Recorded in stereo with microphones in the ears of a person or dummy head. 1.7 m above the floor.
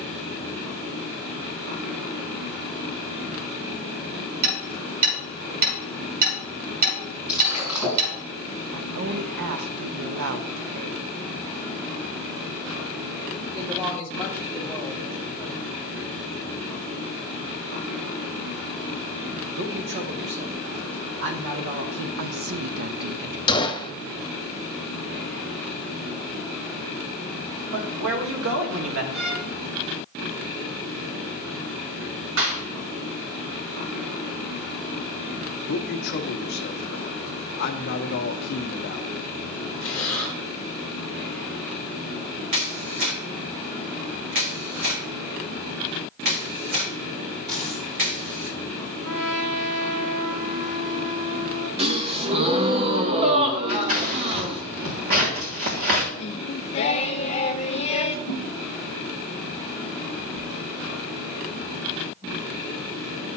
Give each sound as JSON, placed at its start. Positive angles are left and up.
{"t": 4.4, "sound": "hammering", "side_deg": -55, "distance_m": 3.5}
{"t": 7.3, "sound": "breaking glass", "side_deg": -10, "distance_m": 5.0}
{"t": 8.7, "sound": "a woman speaking", "side_deg": -60, "distance_m": 0.7}
{"t": 13.5, "sound": "a woman speaking", "side_deg": -15, "distance_m": 3.5}
{"t": 19.6, "sound": "a man speaking", "side_deg": -50, "distance_m": 0.9}
{"t": 22.2, "sound": "a woman speaking", "side_deg": -50, "distance_m": 0.6}
{"t": 23.5, "sound": "a gunshot", "side_deg": 25, "distance_m": 0.8}
{"t": 27.7, "sound": "a man speaking", "side_deg": -85, "distance_m": 1.4}
{"t": 29.1, "sound": "a violin", "side_deg": -60, "distance_m": 2.5}
{"t": 32.4, "sound": "a clap", "side_deg": -80, "distance_m": 2.5}
{"t": 35.7, "sound": "a man speaking", "side_deg": 70, "distance_m": 1.2}
{"t": 39.8, "sound": "breathing", "side_deg": 5, "distance_m": 3.0}
{"t": 42.5, "sound": "a camera shutter", "side_deg": -45, "distance_m": 1.5}
{"t": 47.5, "sound": "a dropped coin", "side_deg": -55, "distance_m": 5.0}
{"t": 49.0, "sound": "a trumpet", "side_deg": -70, "distance_m": 1.3}
{"t": 51.8, "sound": "a gasp", "side_deg": -30, "distance_m": 0.8}
{"t": 53.7, "sound": "scissors", "side_deg": -40, "distance_m": 1.4}
{"t": 56.2, "sound": "singing", "side_deg": 35, "distance_m": 0.6}
{"t": 58.3, "sound": "a whoosh", "side_deg": -40, "distance_m": 4.5}